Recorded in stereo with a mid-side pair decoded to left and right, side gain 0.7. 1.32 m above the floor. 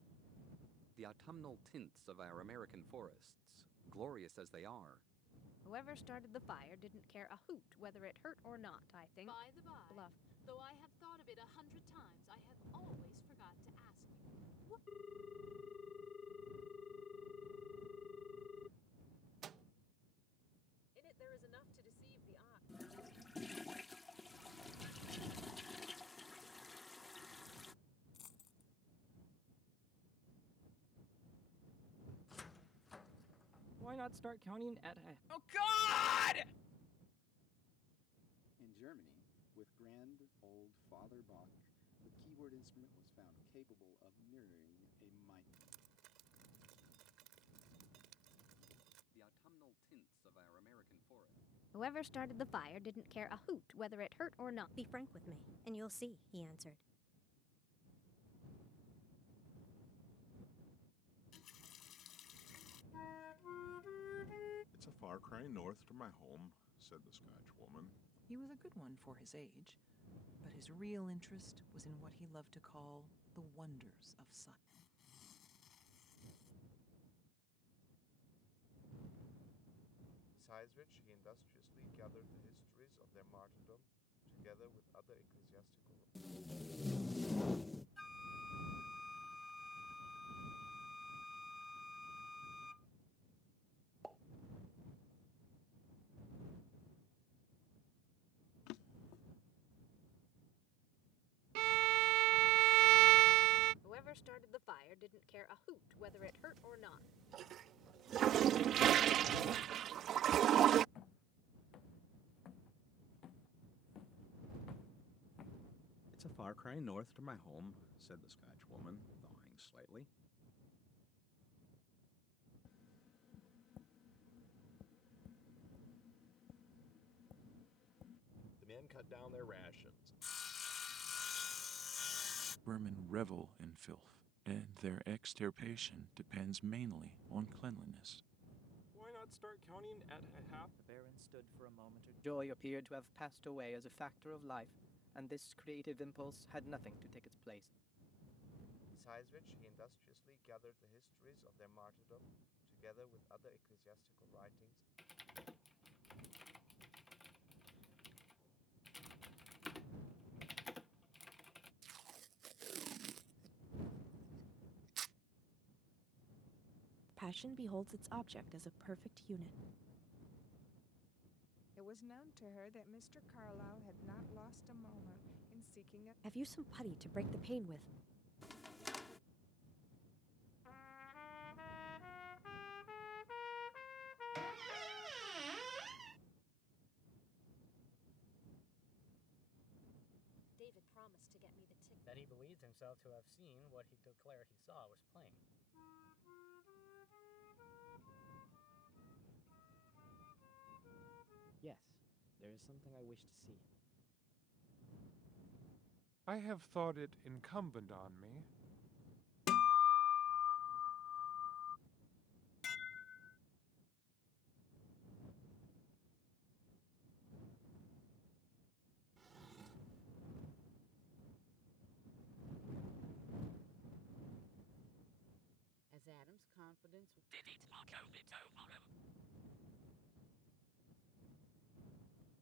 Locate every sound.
1.0 s a man speaking: 40° right
5.7 s a woman speaking: 45° left
9.2 s a woman speaking: 50° left
14.9 s a ringtone: 30° left
19.4 s a microwave: 35° right
20.9 s a woman speaking: 55° left
22.7 s a toilet flushing: 15° left
28.1 s a dropped coin: 40° left
32.3 s a cupboard door: 20° left
33.8 s a man speaking: 10° right
35.3 s a shout: 45° left
38.6 s a man speaking: 60° left
45.5 s dripping: 55° right
49.1 s a man speaking: 65° left
51.7 s a woman speaking: 40° left
54.8 s a woman speaking: straight ahead
61.3 s a running tap: 45° left
62.9 s a flute: 45° left
64.7 s a man speaking: 45° left
68.3 s a woman speaking: straight ahead
74.7 s tearing paper: 40° left
80.3 s a man speaking: 45° left
86.2 s tape being pulled: 15° left
88.0 s a flute: 10° left
94.0 s a pop: 5° right
98.7 s a drawer: 70° left
101.5 s a violin: 70° right
103.8 s a woman speaking: 60° left
106.1 s a toilet flushing: 45° right
111.0 s footsteps: 45° left
116.1 s a man speaking: 20° left
122.7 s tapping: 45° left
128.6 s a man speaking: 30° left
130.2 s sawing: 35° left
132.7 s a man speaking: 40° right
138.9 s a man speaking: 10° left
140.8 s a man speaking: 70° right
142.2 s a man speaking: 5° left
148.9 s a man speaking: 30° left
155.0 s typing on a keyboard: 10° left
161.8 s tape being pulled: 35° right
167.1 s a woman speaking: 20° right
171.8 s a woman speaking: 30° left
176.2 s a woman speaking: 5° right
178.4 s a crack: 10° left
180.7 s a trumpet: 30° left
184.3 s a squeak: 20° right
190.6 s a woman speaking: 60° left
192.1 s a man speaking: 40° left
195.7 s a flute: 65° left
201.6 s a man speaking: 5° right
206.3 s a man speaking: 30° right
209.5 s a guitar: 45° left
212.6 s dishes clattering: 40° left
219.2 s a drawer: 20° right
225.9 s a woman speaking: 65° right
227.3 s whispering: 35° right